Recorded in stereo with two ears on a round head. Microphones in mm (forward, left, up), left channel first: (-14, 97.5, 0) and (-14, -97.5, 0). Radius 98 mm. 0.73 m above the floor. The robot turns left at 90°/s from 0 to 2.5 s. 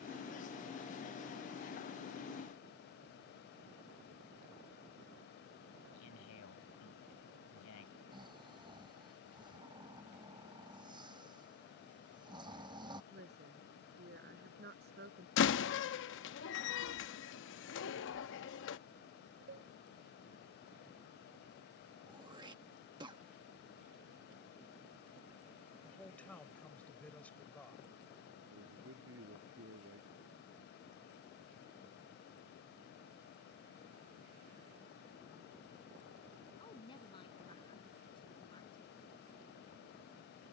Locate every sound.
5.9 s a man speaking: 75° left (ahead or behind)
8.1 s snoring: 20° right (ahead or behind)
13.1 s a woman speaking: 45° right (ahead or behind)
15.4 s a door slam: 55° left (ahead or behind)
19.5 s a cowbell: 60° right (ahead or behind)
22.1 s throat clearing: 20° right (ahead or behind)
25.8 s a man speaking: 5° left (ahead or behind)
28.5 s a man speaking: 65° right (ahead or behind)
36.6 s a woman speaking: 25° left (ahead or behind)